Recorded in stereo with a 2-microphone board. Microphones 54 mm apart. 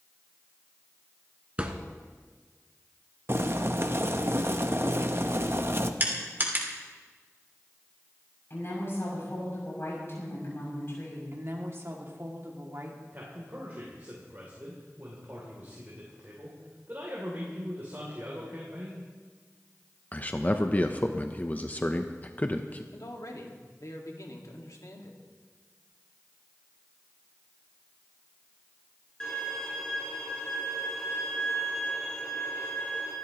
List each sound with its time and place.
1.6 s a thud: 25° right (ahead or behind), 1.2 m
3.3 s boiling: 45° right (ahead or behind), 0.8 m
6.0 s crushing: 35° right (ahead or behind), 2.5 m
8.5 s a woman speaking: 50° left (ahead or behind), 7 m
11.3 s a woman speaking: 50° right (ahead or behind), 2.5 m
13.1 s a man speaking: 35° right (ahead or behind), 3 m
20.1 s a man speaking: 30° left (ahead or behind), 0.7 m
22.9 s a man speaking: 75° left (ahead or behind), 1.9 m
29.2 s a violin: 15° left (ahead or behind), 5 m